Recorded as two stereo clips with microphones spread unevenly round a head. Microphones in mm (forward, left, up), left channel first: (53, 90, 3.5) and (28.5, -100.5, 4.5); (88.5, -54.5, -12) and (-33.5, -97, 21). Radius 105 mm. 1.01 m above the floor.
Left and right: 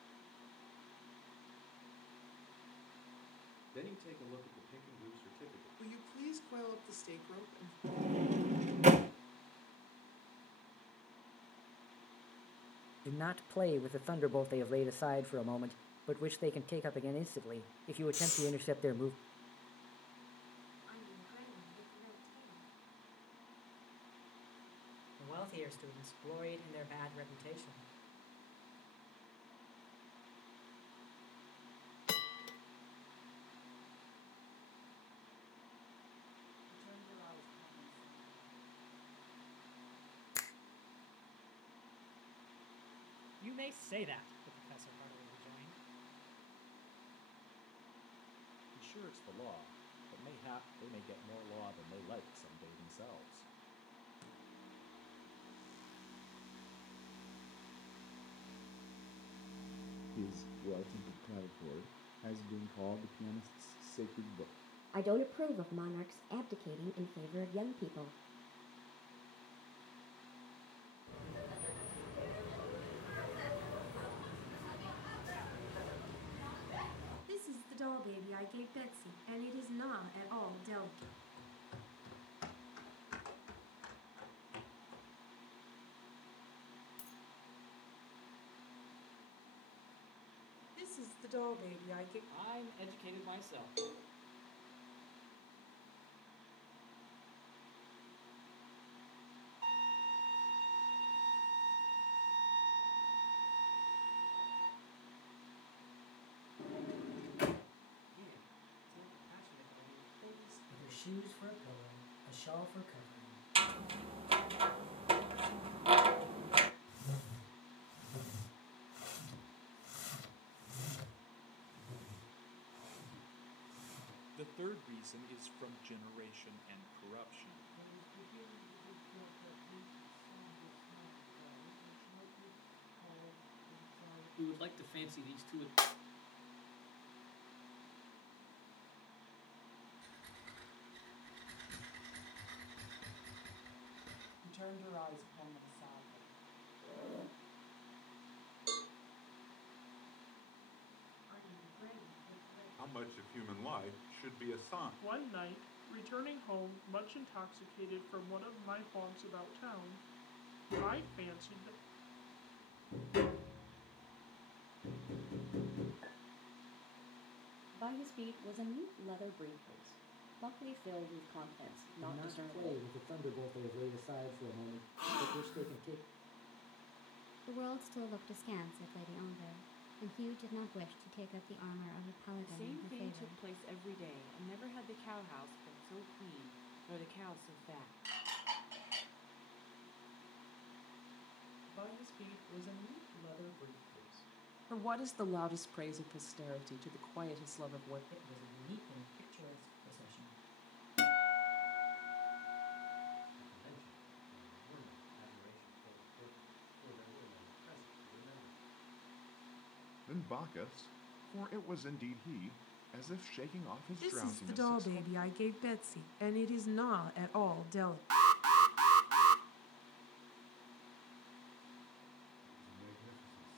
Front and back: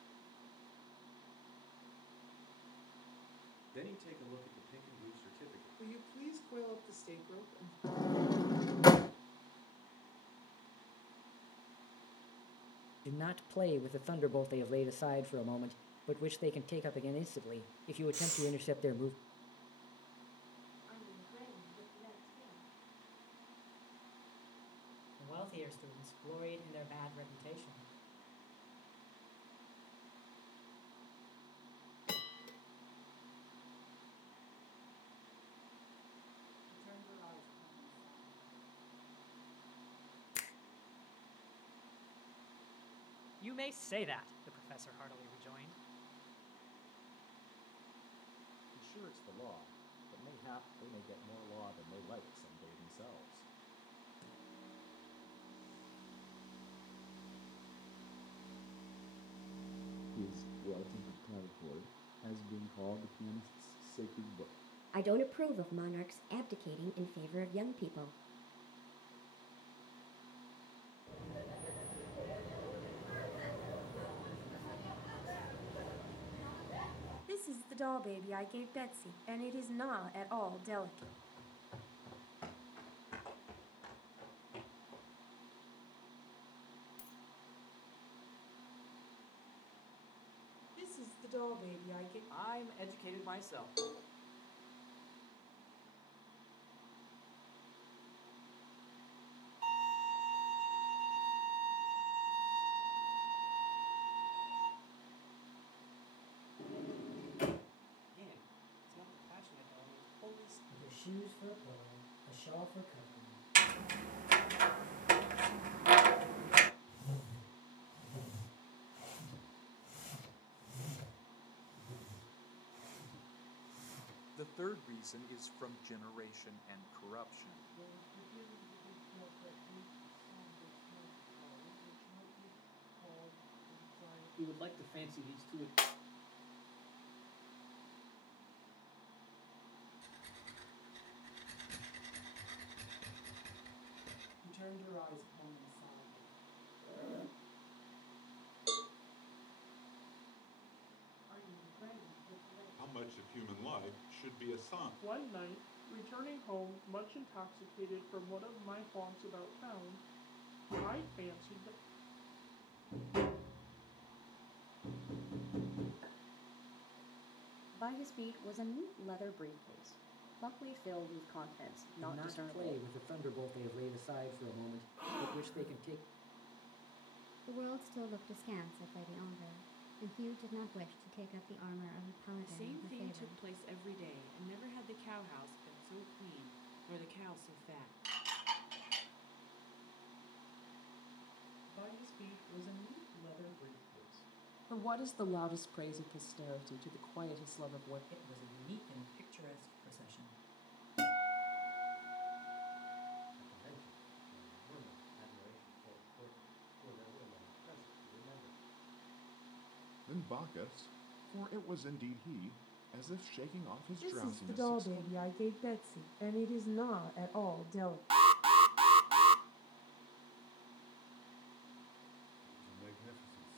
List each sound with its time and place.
3.7 s a man speaking: 165° left, 1.8 m
5.8 s a woman speaking: 70° left, 2.5 m
7.8 s a sliding door: 40° right, 0.9 m
13.1 s a man speaking: 5° left, 0.7 m
18.1 s breathing: 140° left, 1.8 m
20.9 s a woman speaking: 105° left, 4 m
25.2 s a man speaking: 45° left, 1.9 m
32.1 s a bell: 60° left, 1.0 m
36.7 s a woman speaking: 145° left, 6.5 m
40.4 s a finger snap: 10° left, 0.6 m
43.4 s a man speaking: 55° right, 0.8 m
48.8 s a man speaking: 40° left, 0.7 m
54.2 s a microwave: 55° left, 3 m
60.1 s a man speaking: 40° left, 0.7 m
64.9 s a woman speaking: 170° right, 0.6 m
71.1 s laughter: 95° left, 3.5 m
77.3 s a woman speaking: 85° right, 1.6 m
81.0 s running footsteps: 125° left, 1.8 m; by 85.1 s 95° left, 4.5 m
87.0 s a dropped coin: 30° left, 3.5 m
90.8 s a woman speaking: 45° left, 2 m
92.3 s a man speaking: 45° right, 1.5 m
93.8 s a cowbell: 45° right, 0.9 m
99.6 s a violin: 165° right, 4 m
106.6 s a sliding door: 50° left, 2 m
108.1 s a man speaking: 130° right, 4 m
110.7 s a man speaking: 65° left, 5 m
113.5 s scissors: 155° right, 0.5 m
116.9 s a whoosh: 75° left, 2.5 m
120.6 s a whoosh: 175° left, 4.5 m
124.4 s a man speaking: 45° right, 0.9 m
127.7 s a man speaking: 130° left, 5.5 m
134.4 s a man speaking: 125° left, 1.8 m
135.8 s breaking glass: 10° left, 1.4 m
140.0 s breathing: 140° right, 4.5 m
144.4 s a woman speaking: 30° left, 5 m
146.8 s a zipper: 160° left, 9 m
148.7 s a cowbell: 130° right, 2.5 m
151.3 s a woman speaking: 125° left, 5.5 m
152.8 s a man speaking: 5° left, 1.9 m
155.0 s a woman speaking: 100° left, 1.8 m
160.7 s tapping: 130° left, 6 m
166.0 s a clink: 175° left, 6 m
167.7 s a woman speaking: 35° right, 1.4 m
172.0 s a man speaking: 165° right, 2 m
175.0 s a gasp: 115° left, 0.8 m
177.5 s a woman speaking: 145° left, 0.7 m
182.4 s a woman speaking: 165° left, 1.3 m
188.1 s dishes clattering: 175° right, 6 m
191.7 s a woman speaking: 20° left, 4 m
194.7 s a woman speaking: 10° right, 1.0 m
198.1 s a man speaking: 155° right, 4 m
201.0 s a guitar: 125° left, 1.3 m
203.4 s a man speaking: 125° left, 4.5 m
210.1 s a man speaking: 165° left, 0.7 m
214.0 s a woman speaking: 90° left, 0.8 m
218.1 s an alarm: 110° right, 0.8 m
222.4 s a man speaking: 80° right, 2 m